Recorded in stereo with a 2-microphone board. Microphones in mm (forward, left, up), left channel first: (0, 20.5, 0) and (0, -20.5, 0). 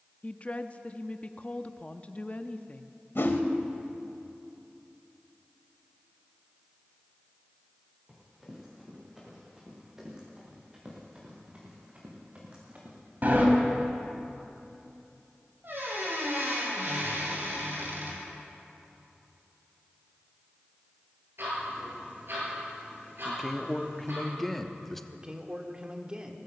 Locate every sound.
0.2 s a woman speaking: 35° left (ahead or behind), 0.6 m
3.1 s a whoosh: 65° left (ahead or behind), 1.2 m
8.1 s running footsteps: 5° right (ahead or behind), 7 m; by 13.0 s 35° right (ahead or behind), 4.5 m
13.2 s a sliding door: 45° right (ahead or behind), 2.5 m
15.6 s a squeak: 55° right (ahead or behind), 3.5 m
21.4 s ticking: 65° right (ahead or behind), 7 m
23.2 s a man speaking: 5° left (ahead or behind), 0.9 m
25.1 s a man speaking: 25° right (ahead or behind), 1.4 m